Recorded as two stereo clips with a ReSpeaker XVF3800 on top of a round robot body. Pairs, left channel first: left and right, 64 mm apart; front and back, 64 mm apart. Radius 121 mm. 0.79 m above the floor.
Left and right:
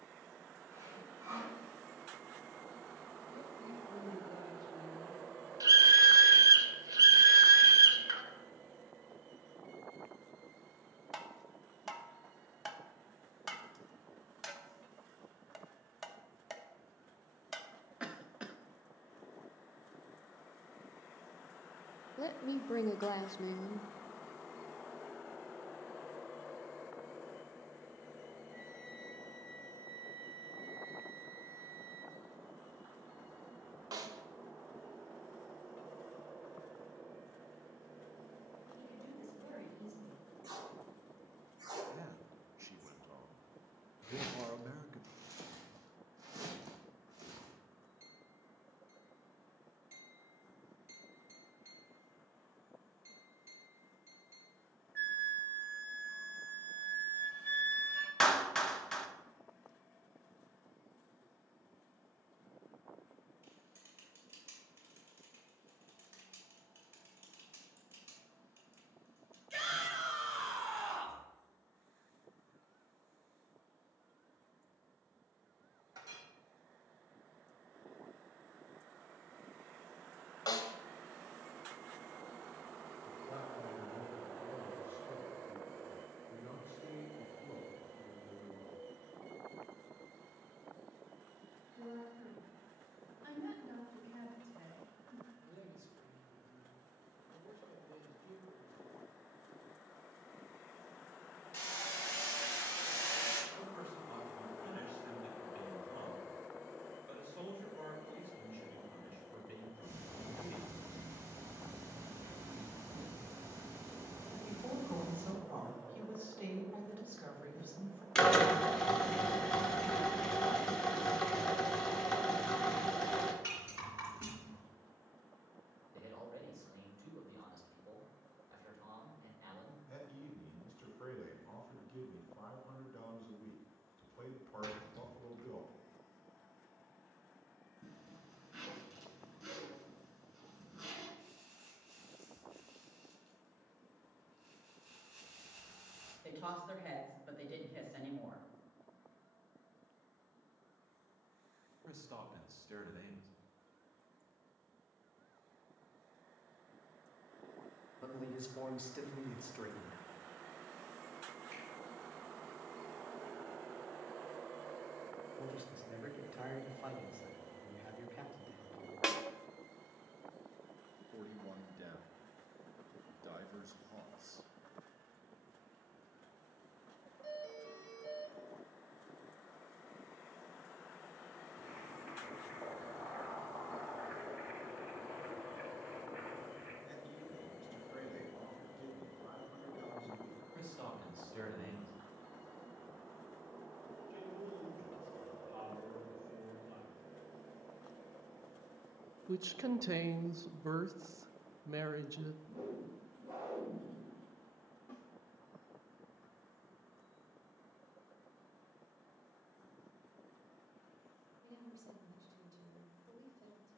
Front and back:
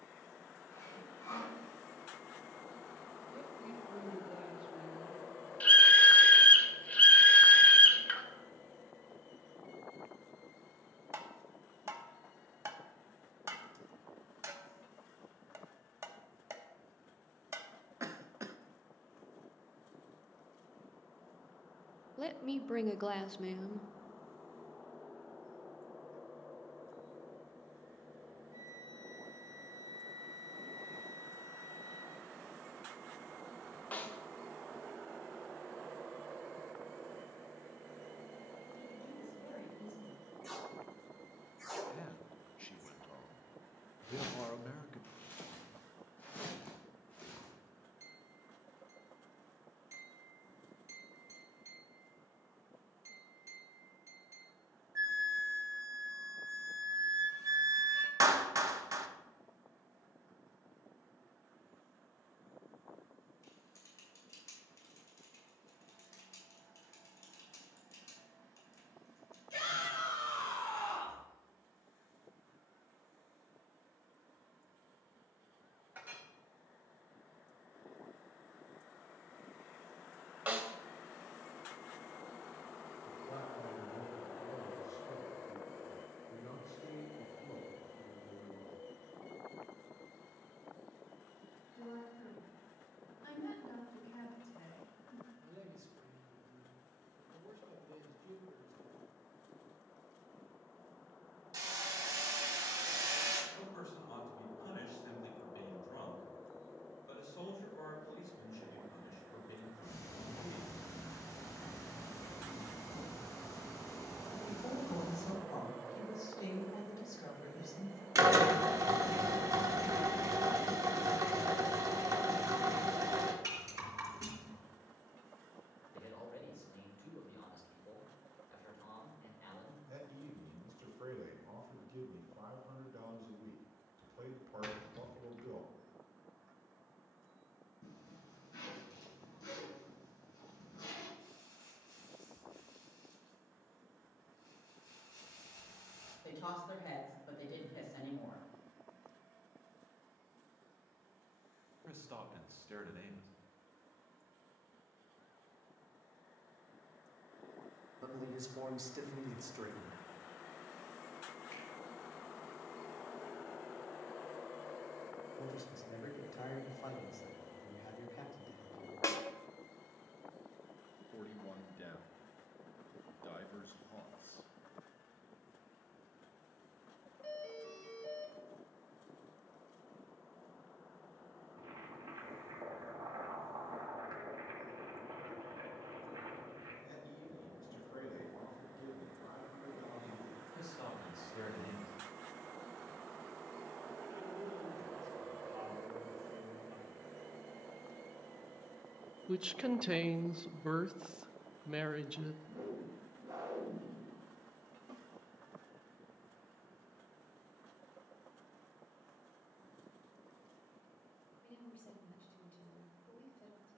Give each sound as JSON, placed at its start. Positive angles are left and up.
{"t": 0.7, "sound": "sawing", "azimuth_deg": -45, "distance_m": 5.0}
{"t": 3.3, "sound": "a woman speaking", "azimuth_deg": -105, "distance_m": 2.5}
{"t": 5.6, "sound": "a scream", "azimuth_deg": -70, "distance_m": 1.8}
{"t": 11.1, "sound": "tapping", "azimuth_deg": 180, "distance_m": 1.2}
{"t": 18.0, "sound": "a cough", "azimuth_deg": -160, "distance_m": 0.6}
{"t": 22.2, "sound": "a woman speaking", "azimuth_deg": 80, "distance_m": 0.6}
{"t": 28.5, "sound": "a flute", "azimuth_deg": -150, "distance_m": 1.2}
{"t": 33.9, "sound": "a snare drum", "azimuth_deg": -65, "distance_m": 0.6}
{"t": 38.8, "sound": "a woman speaking", "azimuth_deg": -45, "distance_m": 5.0}
{"t": 40.4, "sound": "tape being pulled", "azimuth_deg": -85, "distance_m": 2.0}
{"t": 41.9, "sound": "a man speaking", "azimuth_deg": -65, "distance_m": 0.9}
{"t": 44.0, "sound": "footsteps", "azimuth_deg": 65, "distance_m": 0.8}
{"t": 48.0, "sound": "a clink", "azimuth_deg": -140, "distance_m": 3.0}
{"t": 55.0, "sound": "a flute", "azimuth_deg": 150, "distance_m": 1.1}
{"t": 58.2, "sound": "a clap", "azimuth_deg": 170, "distance_m": 1.0}
{"t": 63.4, "sound": "typing on a keyboard", "azimuth_deg": -40, "distance_m": 2.5}
{"t": 69.5, "sound": "a shout", "azimuth_deg": -10, "distance_m": 5.5}
{"t": 76.0, "sound": "a clink", "azimuth_deg": -120, "distance_m": 2.5}
{"t": 80.5, "sound": "a snare drum", "azimuth_deg": 115, "distance_m": 0.8}
{"t": 83.0, "sound": "a man speaking", "azimuth_deg": -30, "distance_m": 2.0}
{"t": 88.7, "sound": "a cowbell", "azimuth_deg": -40, "distance_m": 4.0}
{"t": 91.8, "sound": "a woman speaking", "azimuth_deg": -40, "distance_m": 5.5}
{"t": 95.4, "sound": "a man speaking", "azimuth_deg": -140, "distance_m": 2.5}
{"t": 101.5, "sound": "hammering", "azimuth_deg": 155, "distance_m": 2.0}
{"t": 103.5, "sound": "a man speaking", "azimuth_deg": -30, "distance_m": 4.5}
{"t": 109.8, "sound": "ticking", "azimuth_deg": -40, "distance_m": 3.0}
{"t": 114.3, "sound": "a woman speaking", "azimuth_deg": -30, "distance_m": 4.0}
{"t": 118.2, "sound": "a drill", "azimuth_deg": 165, "distance_m": 1.5}
{"t": 123.4, "sound": "a rattle", "azimuth_deg": -150, "distance_m": 3.5}
{"t": 125.9, "sound": "a man speaking", "azimuth_deg": -55, "distance_m": 4.5}
{"t": 129.9, "sound": "a man speaking", "azimuth_deg": 165, "distance_m": 3.0}
{"t": 134.6, "sound": "a splash", "azimuth_deg": -100, "distance_m": 2.0}
{"t": 137.8, "sound": "a zipper", "azimuth_deg": -10, "distance_m": 5.5}
{"t": 141.2, "sound": "crumpling", "azimuth_deg": -15, "distance_m": 4.5}
{"t": 146.2, "sound": "a woman speaking", "azimuth_deg": -25, "distance_m": 4.0}
{"t": 151.9, "sound": "a man speaking", "azimuth_deg": -130, "distance_m": 1.6}
{"t": 158.0, "sound": "a man speaking", "azimuth_deg": 160, "distance_m": 1.4}
{"t": 161.5, "sound": "a finger snap", "azimuth_deg": -45, "distance_m": 5.0}
{"t": 165.4, "sound": "a man speaking", "azimuth_deg": -20, "distance_m": 2.0}
{"t": 169.0, "sound": "a snare drum", "azimuth_deg": -10, "distance_m": 1.2}
{"t": 171.1, "sound": "a man speaking", "azimuth_deg": -55, "distance_m": 1.1}
{"t": 177.2, "sound": "a doorbell", "azimuth_deg": -65, "distance_m": 3.0}
{"t": 181.6, "sound": "boiling", "azimuth_deg": -170, "distance_m": 1.7}
{"t": 186.8, "sound": "a man speaking", "azimuth_deg": -10, "distance_m": 5.0}
{"t": 190.5, "sound": "a man speaking", "azimuth_deg": -30, "distance_m": 4.5}
{"t": 194.1, "sound": "a man speaking", "azimuth_deg": -150, "distance_m": 2.5}
{"t": 199.3, "sound": "a woman speaking", "azimuth_deg": -105, "distance_m": 0.6}
{"t": 202.4, "sound": "a whoosh", "azimuth_deg": -150, "distance_m": 3.5}
{"t": 204.9, "sound": "a snare drum", "azimuth_deg": 155, "distance_m": 0.9}
{"t": 211.4, "sound": "a woman speaking", "azimuth_deg": -65, "distance_m": 4.0}